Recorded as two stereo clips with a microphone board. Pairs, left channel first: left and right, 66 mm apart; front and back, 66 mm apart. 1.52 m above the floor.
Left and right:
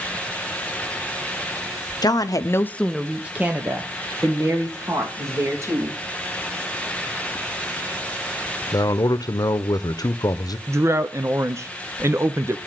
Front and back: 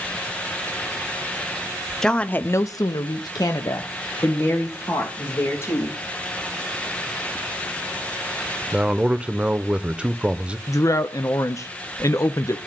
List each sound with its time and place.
2.0 s a woman speaking: 80° left, 0.9 m; by 6.0 s 50° right, 3.5 m
8.7 s a man speaking: 105° left, 0.6 m
10.7 s a man speaking: 40° right, 0.6 m